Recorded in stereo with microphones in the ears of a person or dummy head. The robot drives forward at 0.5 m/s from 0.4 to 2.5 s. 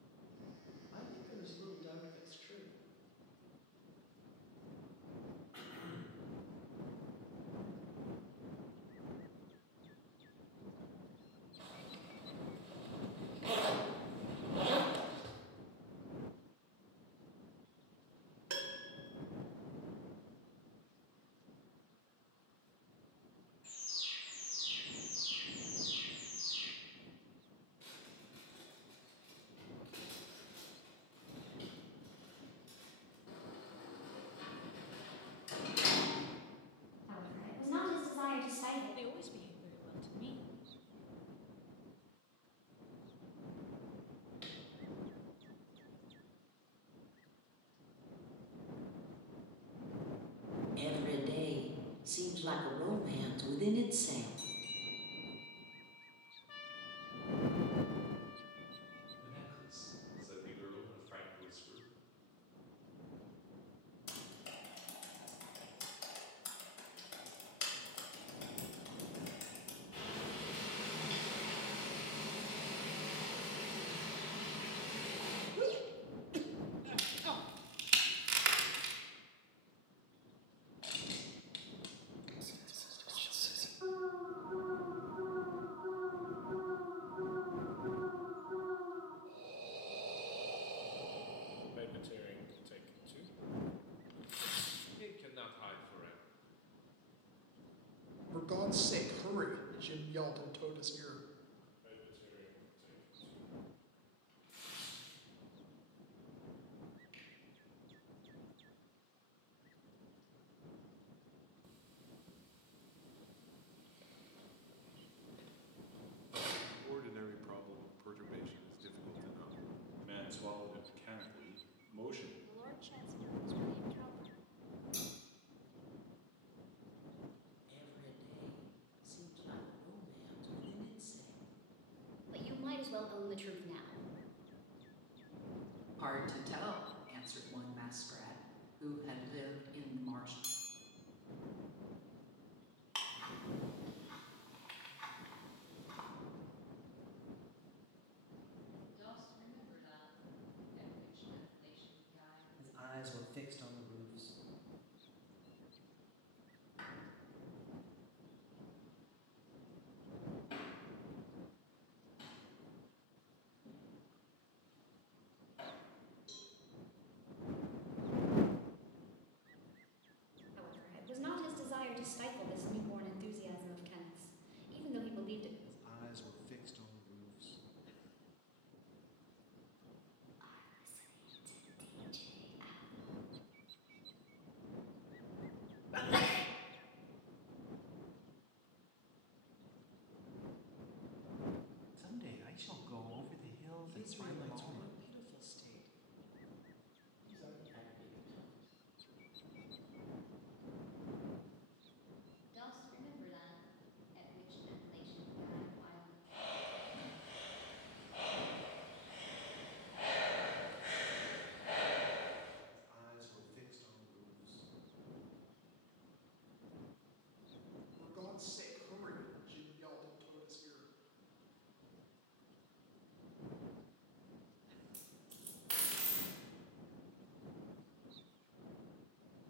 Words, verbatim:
I think there is little doubt that's true. They always behave very well to me. Every day seems like a romance within itself. The necklace, said the girl in a frightened whisper. For God's sake, hurry, Jim yelled in Tota's ear. Ordinary problem of perturbation is difficult to know. The man swallowed it mechanically, motion. The Lord Chancellor was William Cowper. Well, own the truth now. Hard to tell, answered one muskrat who had lived in the marsh. Just remember that, every nation guy. His eyes were fixed on the roofs. To stifle this newborn enthusiasm of Kenneth's, even though he believed it. His eyes were fixed on the roofs. Someday I shall go over the hills and find my home. Beautiful state.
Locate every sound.
0.9 s a woman speaking: 50° left (ahead or behind), 1.3 m; by 2.7 s 35° left (ahead or behind), 1.8 m
5.5 s throat clearing: 15° right (ahead or behind), 2 m
11.6 s a zipper: 25° right (ahead or behind), 0.8 m
18.5 s a piano: 50° right (ahead or behind), 0.8 m
23.6 s an alarm: 70° left (ahead or behind), 2 m
27.8 s a drawer: 15° left (ahead or behind), 2 m
33.3 s a sliding door: 70° left (ahead or behind), 0.8 m
37.1 s a woman speaking: 75° left (ahead or behind), 1.4 m
39.0 s a woman speaking: 35° left (ahead or behind), 0.5 m
44.4 s tapping: 10° left (ahead or behind), 1.4 m
50.8 s a woman speaking: 35° right (ahead or behind), 0.8 m
54.4 s a bell: 50° left (ahead or behind), 2 m
56.5 s a trumpet: 35° left (ahead or behind), 0.5 m
59.2 s a man speaking: 5° left (ahead or behind), 2 m
64.1 s typing on a keyboard: 65° left (ahead or behind), 1.5 m
69.9 s boiling: 20° left (ahead or behind), 3 m
75.6 s a shout: 35° right (ahead or behind), 0.5 m
77.0 s a crack: 50° right (ahead or behind), 0.8 m
80.8 s crushing: 25° left (ahead or behind), 0.6 m
82.4 s whispering: 55° right (ahead or behind), 0.7 m
83.8 s an alarm: 20° right (ahead or behind), 0.8 m
89.2 s breathing: 55° right (ahead or behind), 0.8 m
91.8 s tearing paper: 60° left (ahead or behind), 0.5 m
95.0 s a man speaking: 30° left (ahead or behind), 0.5 m
98.3 s a woman speaking: 55° right (ahead or behind), 0.7 m
101.8 s tearing paper: 45° left (ahead or behind), 2.5 m
107.1 s a finger snap: 20° right (ahead or behind), 1.3 m
111.6 s cutlery clinking: 30° right (ahead or behind), 0.9 m
116.7 s a man speaking: 65° right (ahead or behind), 0.6 m
120.0 s a man speaking: 40° right (ahead or behind), 0.6 m
122.5 s a woman speaking: 70° right (ahead or behind), 0.6 m
124.9 s scissors: 15° left (ahead or behind), 1.1 m
127.7 s a woman speaking: 75° left (ahead or behind), 1.5 m
132.3 s a woman speaking: 40° right (ahead or behind), 0.7 m
136.0 s a woman speaking: 20° right (ahead or behind), 1.1 m
140.4 s a chime: 5° right (ahead or behind), 1.0 m
142.9 s ticking: 5° right (ahead or behind), 1.2 m
148.9 s a woman speaking: 65° left (ahead or behind), 2.5 m
152.6 s a man speaking: 10° right (ahead or behind), 0.7 m
156.8 s a clap: 35° left (ahead or behind), 1.6 m
160.5 s a man speaking: 35° left (ahead or behind), 0.6 m
166.3 s a cowbell: 45° left (ahead or behind), 1.9 m
170.6 s a woman speaking: 40° right (ahead or behind), 0.6 m
175.7 s a man speaking: 45° left (ahead or behind), 0.6 m
180.4 s whispering: 20° right (ahead or behind), 0.9 m
185.9 s a sneeze: 60° left (ahead or behind), 0.7 m
192.0 s a man speaking: 10° right (ahead or behind), 0.6 m
193.9 s a woman speaking: 65° left (ahead or behind), 1.1 m
197.2 s a man speaking: 30° right (ahead or behind), 2.5 m
202.5 s a woman speaking: 30° left (ahead or behind), 0.7 m
206.2 s breathing: 40° left (ahead or behind), 2 m
212.7 s a man speaking: 20° right (ahead or behind), 1.7 m
218.0 s a woman speaking: 25° right (ahead or behind), 1.4 m
224.9 s a dropped coin: 30° right (ahead or behind), 1.4 m